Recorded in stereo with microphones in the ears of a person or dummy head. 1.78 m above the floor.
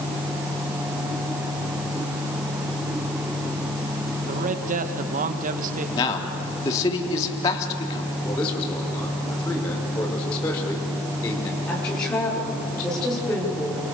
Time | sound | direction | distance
4.3 | a man speaking | 45° right (ahead or behind) | 1.9 m
6.0 | a man speaking | 35° left (ahead or behind) | 3 m
8.2 | a man speaking | 30° left (ahead or behind) | 6 m
11.7 | a woman speaking | 25° left (ahead or behind) | 6.5 m